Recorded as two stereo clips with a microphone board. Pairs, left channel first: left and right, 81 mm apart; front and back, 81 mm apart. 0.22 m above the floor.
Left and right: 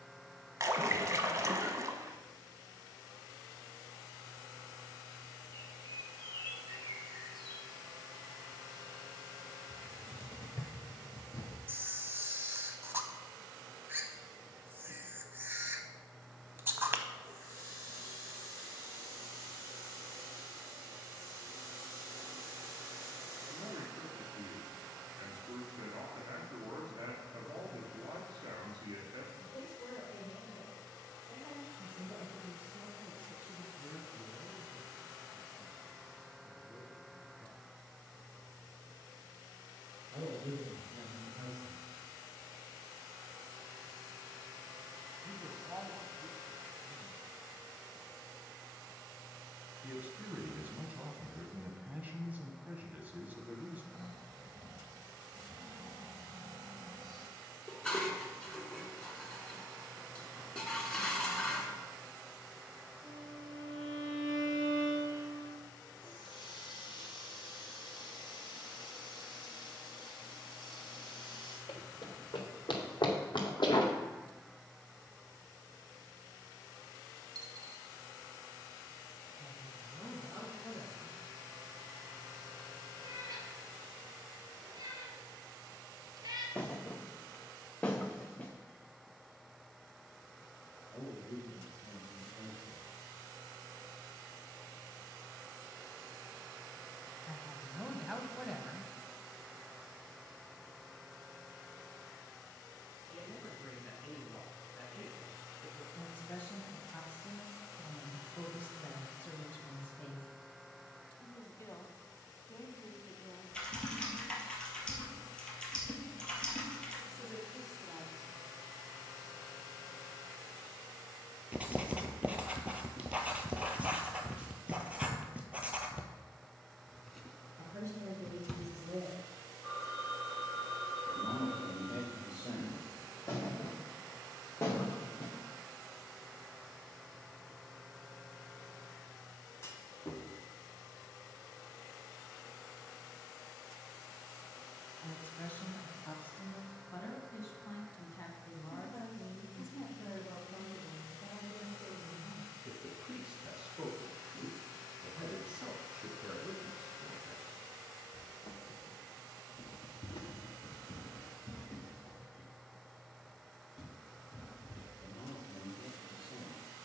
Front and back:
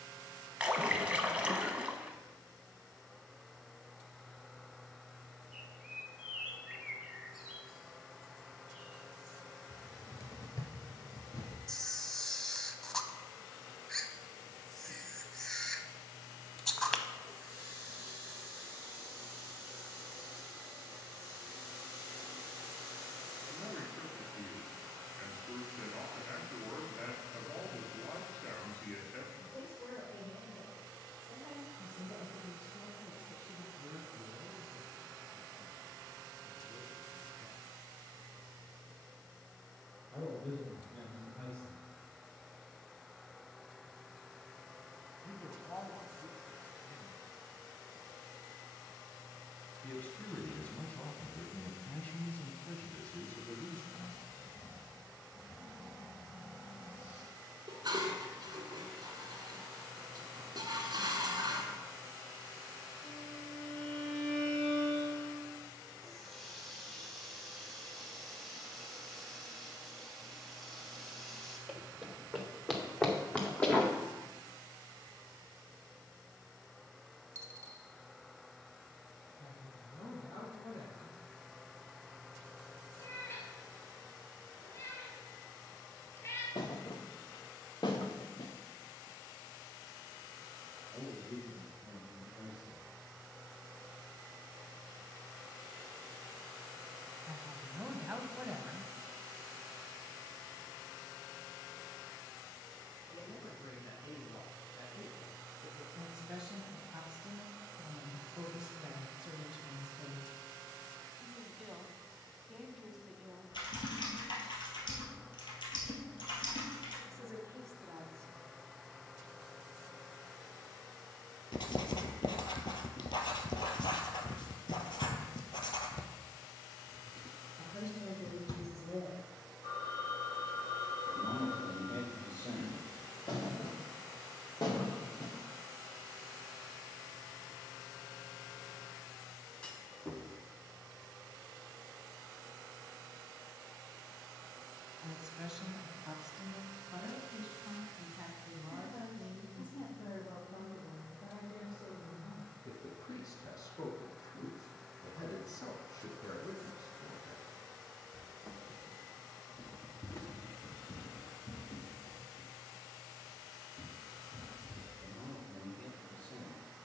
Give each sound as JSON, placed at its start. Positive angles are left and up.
{"t": 0.6, "sound": "a splash", "azimuth_deg": -110, "distance_m": 0.8}
{"t": 5.5, "sound": "a bird", "azimuth_deg": -95, "distance_m": 1.6}
{"t": 9.7, "sound": "a cupboard door", "azimuth_deg": 45, "distance_m": 1.4}
{"t": 11.7, "sound": "a camera shutter", "azimuth_deg": -75, "distance_m": 0.6}
{"t": 17.2, "sound": "a running tap", "azimuth_deg": -30, "distance_m": 4.0}
{"t": 23.5, "sound": "a man speaking", "azimuth_deg": -70, "distance_m": 2.5}
{"t": 29.4, "sound": "a woman speaking", "azimuth_deg": 60, "distance_m": 4.0}
{"t": 31.8, "sound": "a woman speaking", "azimuth_deg": -50, "distance_m": 1.6}
{"t": 33.8, "sound": "a man speaking", "azimuth_deg": 165, "distance_m": 2.0}
{"t": 40.1, "sound": "a man speaking", "azimuth_deg": -70, "distance_m": 4.0}
{"t": 45.2, "sound": "a man speaking", "azimuth_deg": -50, "distance_m": 1.1}
{"t": 49.8, "sound": "a man speaking", "azimuth_deg": -45, "distance_m": 1.2}
{"t": 53.9, "sound": "snoring", "azimuth_deg": -55, "distance_m": 3.5}
{"t": 57.7, "sound": "dishes clattering", "azimuth_deg": 165, "distance_m": 1.5}
{"t": 63.0, "sound": "a violin", "azimuth_deg": -75, "distance_m": 3.5}
{"t": 66.0, "sound": "a running tap", "azimuth_deg": 85, "distance_m": 2.5}
{"t": 71.7, "sound": "running footsteps", "azimuth_deg": 100, "distance_m": 2.0}
{"t": 77.3, "sound": "a dropped coin", "azimuth_deg": -130, "distance_m": 0.7}
{"t": 79.4, "sound": "a man speaking", "azimuth_deg": 35, "distance_m": 2.5}
{"t": 83.0, "sound": "a cat meowing", "azimuth_deg": -55, "distance_m": 1.8}
{"t": 86.5, "sound": "a thud", "azimuth_deg": 15, "distance_m": 1.5}
{"t": 90.9, "sound": "a man speaking", "azimuth_deg": -30, "distance_m": 4.5}
{"t": 97.3, "sound": "a man speaking", "azimuth_deg": 175, "distance_m": 0.9}
{"t": 103.1, "sound": "a man speaking", "azimuth_deg": 10, "distance_m": 3.0}
{"t": 105.9, "sound": "a woman speaking", "azimuth_deg": 115, "distance_m": 1.6}
{"t": 111.2, "sound": "a woman speaking", "azimuth_deg": 100, "distance_m": 1.3}
{"t": 113.5, "sound": "typing on a keyboard", "azimuth_deg": 10, "distance_m": 2.0}
{"t": 117.1, "sound": "a woman speaking", "azimuth_deg": -175, "distance_m": 1.4}
{"t": 121.5, "sound": "writing", "azimuth_deg": -15, "distance_m": 0.9}
{"t": 125.0, "sound": "a drawer", "azimuth_deg": 0, "distance_m": 1.1}
{"t": 127.6, "sound": "a woman speaking", "azimuth_deg": -40, "distance_m": 3.0}
{"t": 129.6, "sound": "a phone ringing", "azimuth_deg": -15, "distance_m": 5.0}
{"t": 131.0, "sound": "a man speaking", "azimuth_deg": 50, "distance_m": 4.5}
{"t": 133.3, "sound": "a thud", "azimuth_deg": 30, "distance_m": 3.0}
{"t": 139.6, "sound": "a clunk", "azimuth_deg": 65, "distance_m": 1.2}
{"t": 145.0, "sound": "a woman speaking", "azimuth_deg": 110, "distance_m": 1.2}
{"t": 146.9, "sound": "a woman speaking", "azimuth_deg": 120, "distance_m": 1.9}
{"t": 148.7, "sound": "a woman speaking", "azimuth_deg": 35, "distance_m": 3.5}
{"t": 152.7, "sound": "a man speaking", "azimuth_deg": -15, "distance_m": 1.6}
{"t": 158.1, "sound": "footsteps", "azimuth_deg": 110, "distance_m": 1.7}
{"t": 165.0, "sound": "a man speaking", "azimuth_deg": 70, "distance_m": 2.0}